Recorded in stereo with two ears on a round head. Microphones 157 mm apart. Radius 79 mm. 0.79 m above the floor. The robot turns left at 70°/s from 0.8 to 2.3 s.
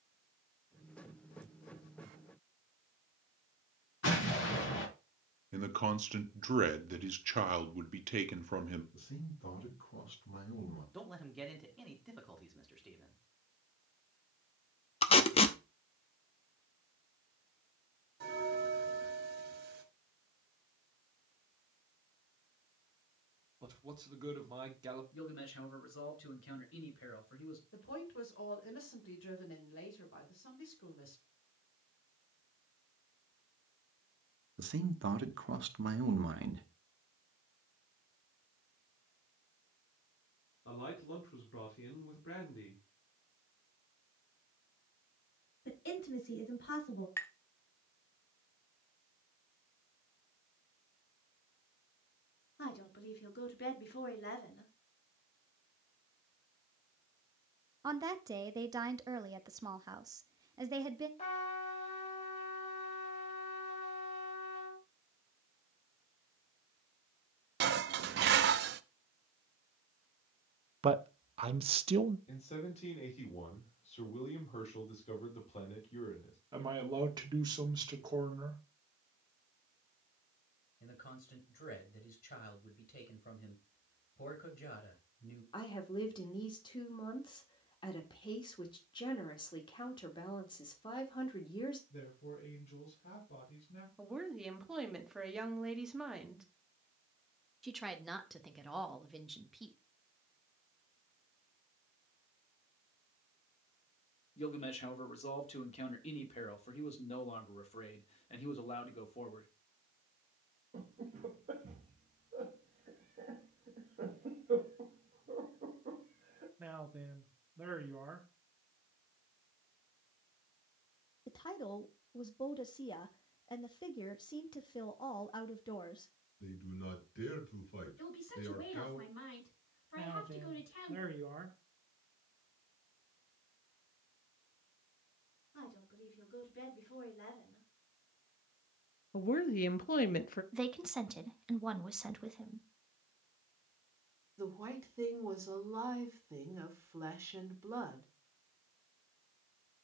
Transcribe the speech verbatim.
in the constant dread that his child would be taken from him. The same thought had crossed my own mind. Don't let him get into any difficulties, Mister Stephen. But what's the good of my gallop? Gilgamesh, however, resolved to encounter any peril, for he was... The point was all innocently driven in later by the Sunday school mistress. The same thought had crossed my own mind. A light lunch was brought in with brandy. But intimacy is impossible. I don't believe he'll go to bed before eleven. On that day, they dined early at the small house, as they had been... But I'm still... In seventeen eighty-one, Sir William Herschel discovered the planet Uranus. Am I allowed to do so, Mister Coroner? In the constant dread that his child would be taken from him, poor Kojata knew... I have lived in these two months at a pace which generously counterbalances five hundred years. Therefore angels have bodies now. A worthy employment for a young lady's mind. She tried not to think at all of Injun Pete. Gilgamesh, however, resolved to encounter any peril, for he was no longer afraid, and he was allowed to go forward. Now then, there you are. The title was Bodicea, and the figure seemed to fill all out of doors. They do not dare to fight. It will be such a weight off my mind, for now I have then, to go to town. There you are. I don't believe he'll go to bed before eleven. A worthy employment for... They consented, and one was sent with him. The white thing was a live thing of flesh and blood.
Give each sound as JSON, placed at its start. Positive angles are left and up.
{"t": 4.0, "sound": "an explosion", "side_deg": 85, "distance_m": 4.5}
{"t": 5.5, "sound": "a man speaking", "side_deg": -40, "distance_m": 1.0}
{"t": 8.9, "sound": "a man speaking", "side_deg": 80, "distance_m": 5.0}
{"t": 10.9, "sound": "a man speaking", "side_deg": 0, "distance_m": 1.8}
{"t": 15.0, "sound": "tape being pulled", "side_deg": 30, "distance_m": 0.7}
{"t": 18.2, "sound": "a bell", "side_deg": -55, "distance_m": 2.0}
{"t": 23.6, "sound": "a man speaking", "side_deg": -20, "distance_m": 1.5}
{"t": 25.1, "sound": "a man speaking", "side_deg": 85, "distance_m": 3.5}
{"t": 27.7, "sound": "a woman speaking", "side_deg": 75, "distance_m": 3.5}
{"t": 34.6, "sound": "a man speaking", "side_deg": -70, "distance_m": 1.2}
{"t": 40.6, "sound": "a man speaking", "side_deg": 75, "distance_m": 2.0}
{"t": 45.6, "sound": "a woman speaking", "side_deg": 70, "distance_m": 5.5}
{"t": 47.2, "sound": "tapping", "side_deg": 15, "distance_m": 0.5}
{"t": 52.6, "sound": "a woman speaking", "side_deg": 55, "distance_m": 1.7}
{"t": 57.8, "sound": "a woman speaking", "side_deg": -20, "distance_m": 0.8}
{"t": 61.2, "sound": "a trumpet", "side_deg": 40, "distance_m": 2.0}
{"t": 67.6, "sound": "dishes clattering", "side_deg": -60, "distance_m": 0.7}
{"t": 70.8, "sound": "a man speaking", "side_deg": -30, "distance_m": 0.6}
{"t": 72.3, "sound": "a man speaking", "side_deg": 40, "distance_m": 2.5}
{"t": 76.5, "sound": "a man speaking", "side_deg": -25, "distance_m": 2.0}
{"t": 80.8, "sound": "a man speaking", "side_deg": 50, "distance_m": 3.0}
{"t": 85.5, "sound": "a woman speaking", "side_deg": 25, "distance_m": 1.6}
{"t": 91.9, "sound": "a man speaking", "side_deg": 65, "distance_m": 4.0}
{"t": 94.0, "sound": "a woman speaking", "side_deg": -5, "distance_m": 1.8}
{"t": 97.6, "sound": "a woman speaking", "side_deg": 0, "distance_m": 1.1}
{"t": 104.4, "sound": "a man speaking", "side_deg": 35, "distance_m": 1.6}
{"t": 110.7, "sound": "laughter", "side_deg": -40, "distance_m": 1.0}
{"t": 116.6, "sound": "a man speaking", "side_deg": -10, "distance_m": 1.8}
{"t": 121.3, "sound": "a woman speaking", "side_deg": 25, "distance_m": 0.9}
{"t": 126.4, "sound": "a man speaking", "side_deg": 80, "distance_m": 6.0}
{"t": 128.0, "sound": "a woman speaking", "side_deg": 75, "distance_m": 5.5}
{"t": 130.0, "sound": "a man speaking", "side_deg": -50, "distance_m": 1.4}
{"t": 135.5, "sound": "a woman speaking", "side_deg": 70, "distance_m": 6.0}
{"t": 139.1, "sound": "a woman speaking", "side_deg": 50, "distance_m": 0.7}
{"t": 140.5, "sound": "a woman speaking", "side_deg": -5, "distance_m": 0.9}
{"t": 144.4, "sound": "a woman speaking", "side_deg": -15, "distance_m": 2.0}